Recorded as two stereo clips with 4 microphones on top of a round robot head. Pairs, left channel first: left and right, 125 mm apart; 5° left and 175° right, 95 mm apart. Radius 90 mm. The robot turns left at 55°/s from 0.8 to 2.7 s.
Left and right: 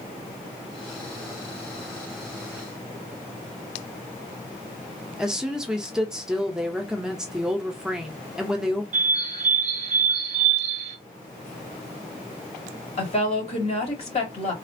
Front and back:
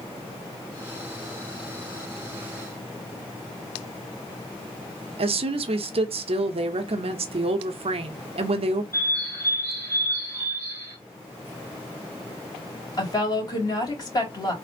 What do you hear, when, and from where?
5.2 s a woman speaking: 175° right, 0.6 m
8.9 s a bird: 75° right, 0.9 m
13.0 s a woman speaking: 55° left, 2 m